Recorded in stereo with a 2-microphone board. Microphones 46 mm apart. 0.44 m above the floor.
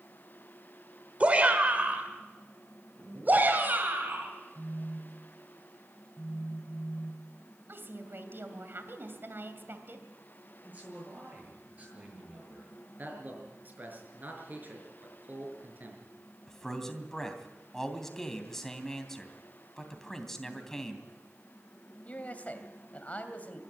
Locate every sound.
1.2 s a shout: 30° right (ahead or behind), 1.8 m; by 4.3 s 40° right (ahead or behind), 3.5 m
4.5 s a phone buzzing: 5° left (ahead or behind), 1.4 m
7.7 s a woman speaking: 50° right (ahead or behind), 2.5 m
10.6 s a man speaking: 30° right (ahead or behind), 9 m
13.0 s a man speaking: 40° right (ahead or behind), 5.5 m
16.5 s a man speaking: 10° left (ahead or behind), 3 m
22.1 s a man speaking: 30° left (ahead or behind), 2.5 m